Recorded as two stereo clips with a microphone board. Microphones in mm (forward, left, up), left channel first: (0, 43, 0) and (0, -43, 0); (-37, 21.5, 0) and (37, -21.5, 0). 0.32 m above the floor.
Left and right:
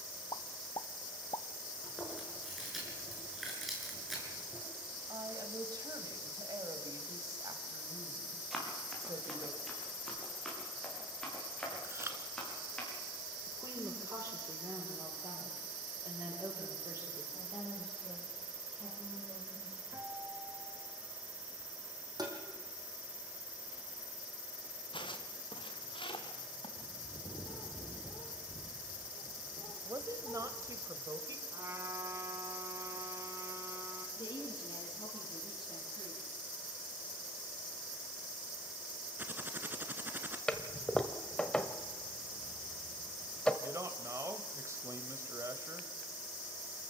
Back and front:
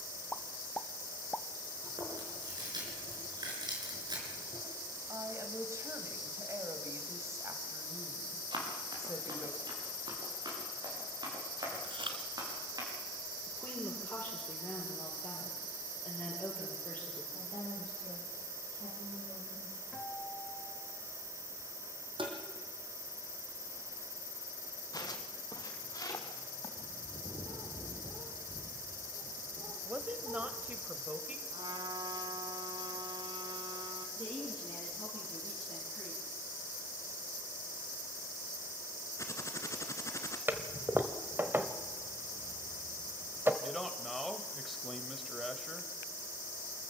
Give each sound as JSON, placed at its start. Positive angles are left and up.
{"t": 0.3, "sound": "a pop", "azimuth_deg": 80, "distance_m": 0.5}
{"t": 1.8, "sound": "chewing", "azimuth_deg": 0, "distance_m": 5.5}
{"t": 5.1, "sound": "a woman speaking", "azimuth_deg": -75, "distance_m": 2.0}
{"t": 8.5, "sound": "running footsteps", "azimuth_deg": 0, "distance_m": 7.0}
{"t": 11.8, "sound": "chewing", "azimuth_deg": -30, "distance_m": 1.7}
{"t": 13.5, "sound": "a woman speaking", "azimuth_deg": -140, "distance_m": 6.0}
{"t": 17.3, "sound": "a woman speaking", "azimuth_deg": 0, "distance_m": 10.0}
{"t": 19.9, "sound": "a guitar", "azimuth_deg": -130, "distance_m": 2.5}
{"t": 22.2, "sound": "tapping", "azimuth_deg": -45, "distance_m": 3.5}
{"t": 24.9, "sound": "footsteps", "azimuth_deg": 105, "distance_m": 3.0}
{"t": 26.8, "sound": "a bird", "azimuth_deg": 25, "distance_m": 9.0}
{"t": 29.9, "sound": "a woman speaking", "azimuth_deg": -90, "distance_m": 1.2}
{"t": 31.5, "sound": "a trumpet", "azimuth_deg": -35, "distance_m": 1.6}
{"t": 34.2, "sound": "a woman speaking", "azimuth_deg": 60, "distance_m": 5.0}
{"t": 39.2, "sound": "typing on a keyboard", "azimuth_deg": -155, "distance_m": 1.3}
{"t": 40.5, "sound": "a toilet flushing", "azimuth_deg": 15, "distance_m": 1.3}
{"t": 43.6, "sound": "a man speaking", "azimuth_deg": -120, "distance_m": 1.5}